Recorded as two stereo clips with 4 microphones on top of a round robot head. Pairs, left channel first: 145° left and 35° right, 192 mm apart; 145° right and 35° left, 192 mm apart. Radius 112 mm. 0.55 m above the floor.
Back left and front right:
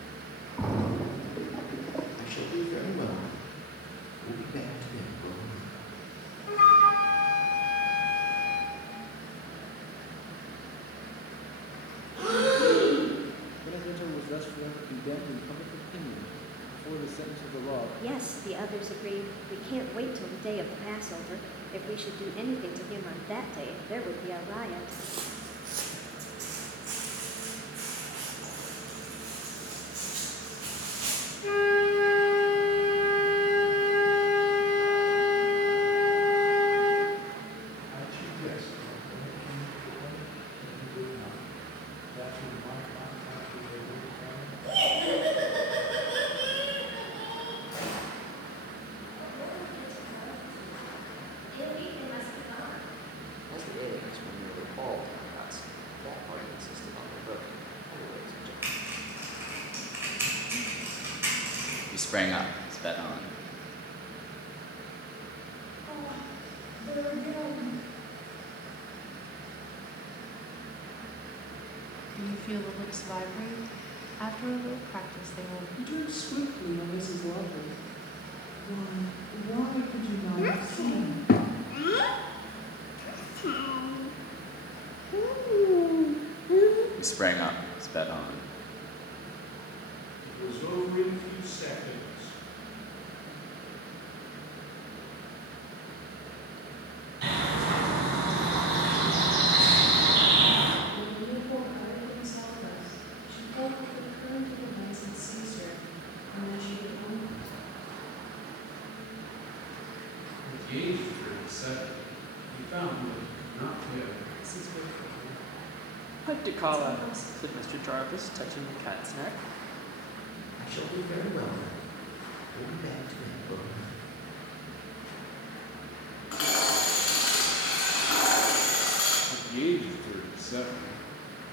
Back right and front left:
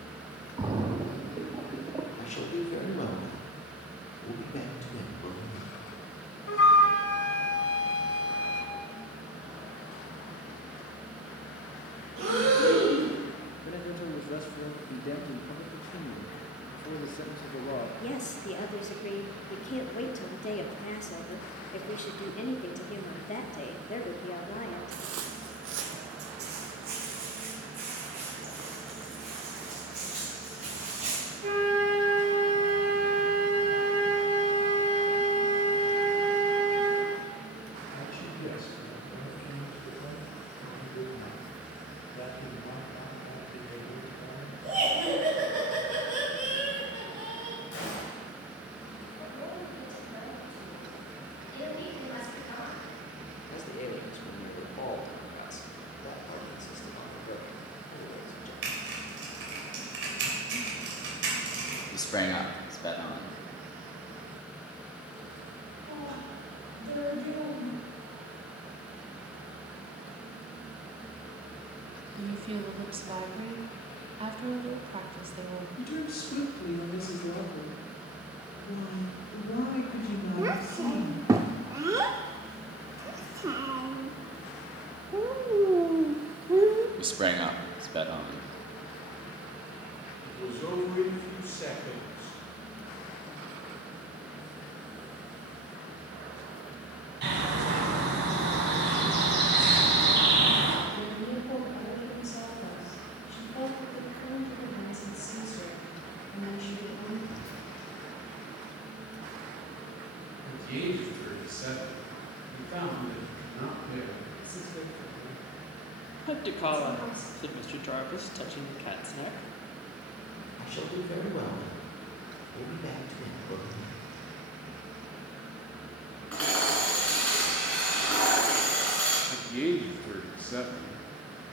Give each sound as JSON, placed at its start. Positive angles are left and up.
{"t": 0.6, "sound": "a splash", "azimuth_deg": 50, "distance_m": 1.0}
{"t": 2.2, "sound": "a man speaking", "azimuth_deg": 175, "distance_m": 1.9}
{"t": 6.5, "sound": "a flute", "azimuth_deg": -170, "distance_m": 1.0}
{"t": 12.2, "sound": "breathing", "azimuth_deg": 25, "distance_m": 5.0}
{"t": 13.7, "sound": "a man speaking", "azimuth_deg": -170, "distance_m": 1.0}
{"t": 18.0, "sound": "a woman speaking", "azimuth_deg": -115, "distance_m": 1.2}
{"t": 24.9, "sound": "footsteps", "azimuth_deg": 40, "distance_m": 1.1}
{"t": 31.4, "sound": "a flute", "azimuth_deg": 90, "distance_m": 1.9}
{"t": 37.9, "sound": "a man speaking", "azimuth_deg": -105, "distance_m": 3.5}
{"t": 44.6, "sound": "laughter", "azimuth_deg": -15, "distance_m": 5.0}
{"t": 47.7, "sound": "a gunshot", "azimuth_deg": -145, "distance_m": 3.5}
{"t": 49.2, "sound": "a woman speaking", "azimuth_deg": 150, "distance_m": 5.5}
{"t": 53.5, "sound": "a man speaking", "azimuth_deg": -100, "distance_m": 1.4}
{"t": 58.6, "sound": "typing on a keyboard", "azimuth_deg": 40, "distance_m": 3.0}
{"t": 61.9, "sound": "a man speaking", "azimuth_deg": -135, "distance_m": 1.3}
{"t": 65.8, "sound": "a woman speaking", "azimuth_deg": 45, "distance_m": 3.5}
{"t": 72.2, "sound": "a woman speaking", "azimuth_deg": 65, "distance_m": 1.1}
{"t": 75.8, "sound": "a woman speaking", "azimuth_deg": -155, "distance_m": 1.3}
{"t": 80.4, "sound": "a child speaking", "azimuth_deg": 110, "distance_m": 0.5}
{"t": 87.0, "sound": "a man speaking", "azimuth_deg": 80, "distance_m": 1.0}
{"t": 90.2, "sound": "a man speaking", "azimuth_deg": 140, "distance_m": 2.5}
{"t": 97.2, "sound": "a bird", "azimuth_deg": 0, "distance_m": 4.5}
{"t": 100.8, "sound": "a woman speaking", "azimuth_deg": 160, "distance_m": 3.5}
{"t": 107.3, "sound": "whispering", "azimuth_deg": 160, "distance_m": 1.6}
{"t": 110.5, "sound": "a man speaking", "azimuth_deg": -5, "distance_m": 3.5}
{"t": 114.4, "sound": "a woman speaking", "azimuth_deg": -65, "distance_m": 2.0}
{"t": 116.3, "sound": "a woman speaking", "azimuth_deg": -100, "distance_m": 1.1}
{"t": 120.6, "sound": "a man speaking", "azimuth_deg": 165, "distance_m": 2.0}
{"t": 126.3, "sound": "hammering", "azimuth_deg": 130, "distance_m": 2.5}
{"t": 129.3, "sound": "a man speaking", "azimuth_deg": 140, "distance_m": 0.9}